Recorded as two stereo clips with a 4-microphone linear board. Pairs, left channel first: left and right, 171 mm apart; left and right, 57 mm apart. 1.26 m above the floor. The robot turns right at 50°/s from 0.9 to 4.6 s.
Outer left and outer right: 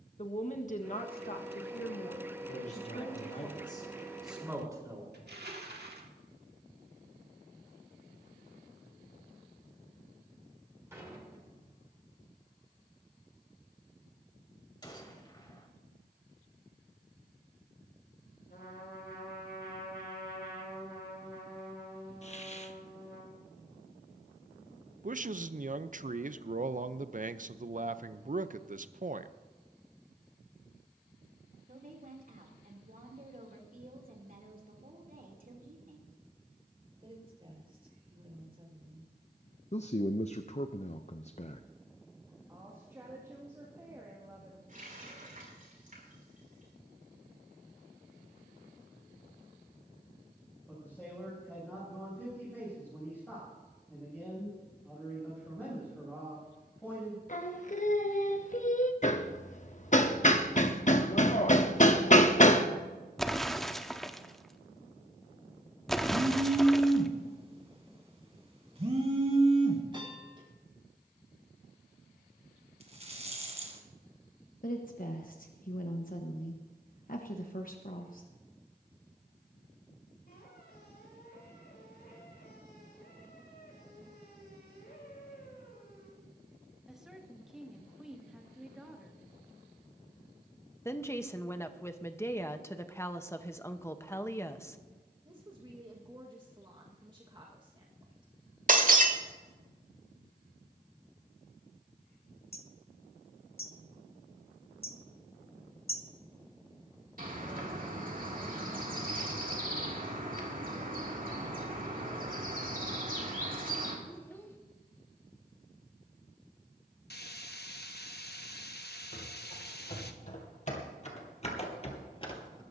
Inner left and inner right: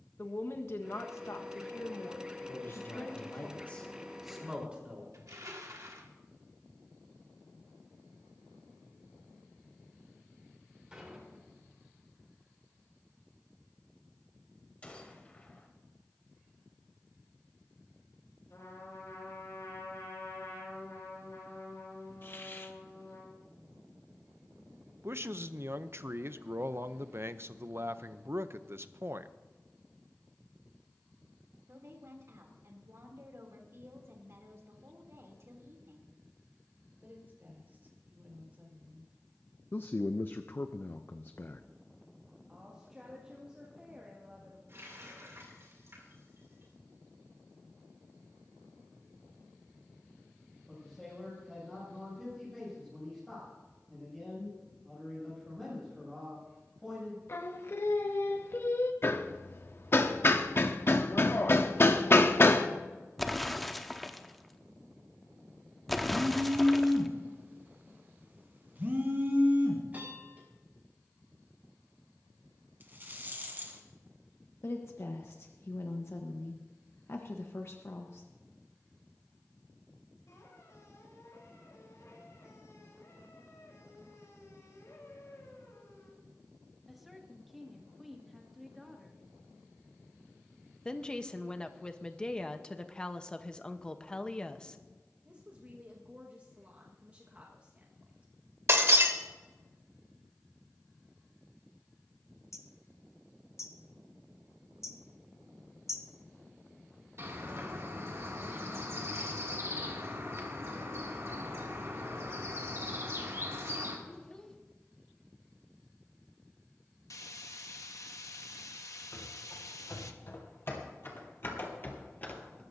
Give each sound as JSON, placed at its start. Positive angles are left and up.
{"t": 0.2, "sound": "a woman speaking", "azimuth_deg": 45, "distance_m": 1.4}
{"t": 2.5, "sound": "a man speaking", "azimuth_deg": 90, "distance_m": 4.0}
{"t": 5.1, "sound": "crushing", "side_deg": -70, "distance_m": 1.8}
{"t": 10.9, "sound": "dishes clattering", "side_deg": -15, "distance_m": 7.5}
{"t": 14.8, "sound": "a gunshot", "side_deg": 25, "distance_m": 2.0}
{"t": 18.5, "sound": "a trumpet", "side_deg": 65, "distance_m": 4.5}
{"t": 22.2, "sound": "a hiss", "side_deg": 40, "distance_m": 1.1}
{"t": 25.0, "sound": "a man speaking", "side_deg": -50, "distance_m": 0.6}
{"t": 31.7, "sound": "a woman speaking", "side_deg": -55, "distance_m": 3.0}
{"t": 37.0, "sound": "a woman speaking", "side_deg": -35, "distance_m": 4.5}
{"t": 39.7, "sound": "a man speaking", "side_deg": 40, "distance_m": 0.5}
{"t": 42.5, "sound": "a woman speaking", "side_deg": -20, "distance_m": 2.0}
{"t": 44.7, "sound": "a running tap", "side_deg": -50, "distance_m": 6.5}
{"t": 50.7, "sound": "a man speaking", "side_deg": 10, "distance_m": 7.5}
{"t": 57.3, "sound": "singing", "side_deg": 50, "distance_m": 1.0}
{"t": 59.0, "sound": "hammering", "side_deg": 45, "distance_m": 0.9}
{"t": 63.2, "sound": "an explosion", "side_deg": 0, "distance_m": 0.8}
{"t": 66.1, "sound": "a phone buzzing", "side_deg": -35, "distance_m": 3.0}
{"t": 69.9, "sound": "a bell", "side_deg": -30, "distance_m": 5.0}
{"t": 72.8, "sound": "a rattle", "side_deg": -35, "distance_m": 2.0}
{"t": 74.6, "sound": "a woman speaking", "side_deg": 55, "distance_m": 1.1}
{"t": 80.3, "sound": "a squeak", "side_deg": 70, "distance_m": 4.5}
{"t": 86.9, "sound": "a woman speaking", "side_deg": -5, "distance_m": 2.0}
{"t": 90.8, "sound": "a woman speaking", "side_deg": 15, "distance_m": 0.9}
{"t": 95.2, "sound": "a woman speaking", "side_deg": -25, "distance_m": 1.6}
{"t": 98.7, "sound": "breaking glass", "side_deg": -50, "distance_m": 1.4}
{"t": 102.5, "sound": "hammering", "side_deg": 65, "distance_m": 1.0}
{"t": 107.2, "sound": "a bird", "side_deg": -50, "distance_m": 2.5}
{"t": 114.1, "sound": "a child speaking", "side_deg": 10, "distance_m": 1.2}
{"t": 117.1, "sound": "frying", "side_deg": 70, "distance_m": 1.0}
{"t": 119.1, "sound": "running footsteps", "side_deg": 50, "distance_m": 3.5}